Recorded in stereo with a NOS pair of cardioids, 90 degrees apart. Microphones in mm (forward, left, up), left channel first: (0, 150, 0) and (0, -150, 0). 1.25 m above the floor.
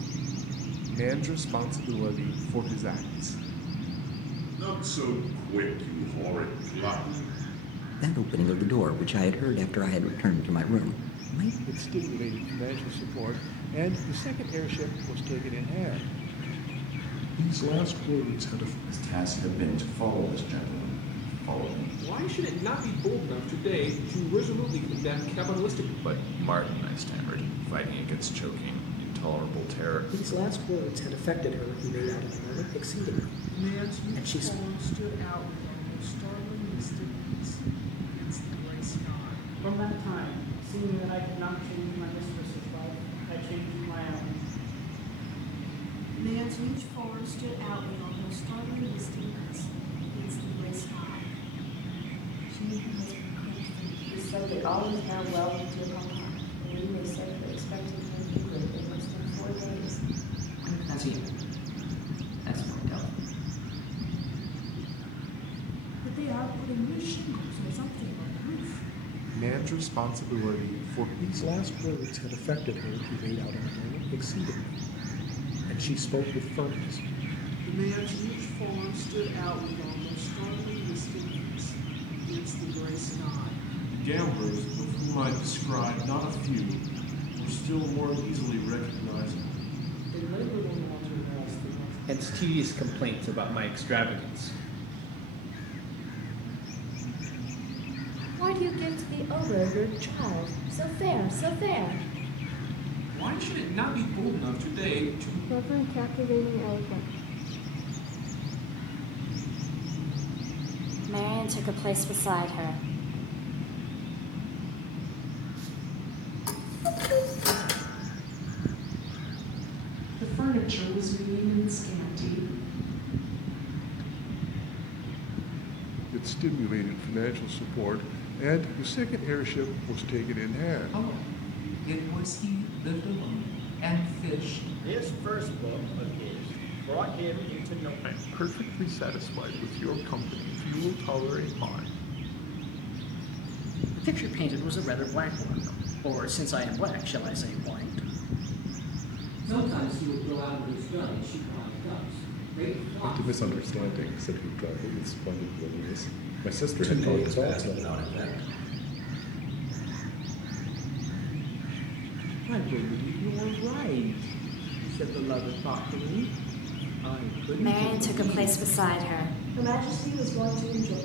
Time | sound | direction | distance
0.9 | a man speaking | 35° right | 0.8 m
4.6 | a man speaking | 65° right | 3 m
8.0 | a man speaking | 60° left | 0.7 m
11.7 | a man speaking | 25° right | 0.5 m
17.4 | a man speaking | 60° left | 0.9 m
18.9 | a man speaking | 70° right | 3 m
22.0 | a man speaking | 35° left | 1.2 m
26.0 | a man speaking | 65° right | 1.0 m
30.1 | a man speaking | 40° left | 1.2 m
33.5 | a woman speaking | 40° left | 1.4 m
39.6 | a man speaking | 60° right | 1.7 m
46.1 | a woman speaking | 60° right | 2 m
52.5 | a woman speaking | 65° left | 2.5 m
54.1 | a woman speaking | 70° left | 2.5 m
60.6 | a man speaking | 70° left | 2.5 m
66.0 | a woman speaking | 60° left | 2 m
69.3 | a man speaking | 65° right | 0.8 m
71.2 | a man speaking | 30° left | 0.6 m
77.7 | a woman speaking | 55° right | 1.3 m
83.9 | a man speaking | 55° left | 1.9 m
90.1 | a woman speaking | 70° right | 2 m
92.1 | a man speaking | 35° right | 0.8 m
98.4 | a woman speaking | 35° right | 1.2 m
103.1 | a man speaking | 60° right | 2 m
105.5 | a woman speaking | 70° left | 0.6 m
111.1 | a woman speaking | 15° right | 0.9 m
116.5 | a chime | 45° left | 0.9 m
120.2 | a woman speaking | 70° right | 2.5 m
126.1 | a man speaking | 35° left | 0.6 m
130.9 | a woman speaking | 60° left | 1.9 m
134.8 | a man speaking | 55° right | 1.5 m
138.0 | a man speaking | 55° left | 0.6 m
144.0 | a man speaking | 45° left | 1.0 m
149.4 | a man speaking | 65° right | 3 m
153.0 | a man speaking | 35° left | 1.2 m
156.7 | a man speaking | 70° right | 2.5 m
162.5 | a woman speaking | 45° right | 0.7 m
167.6 | a woman speaking | 50° left | 1.3 m
169.6 | a woman speaking | 65° right | 1.9 m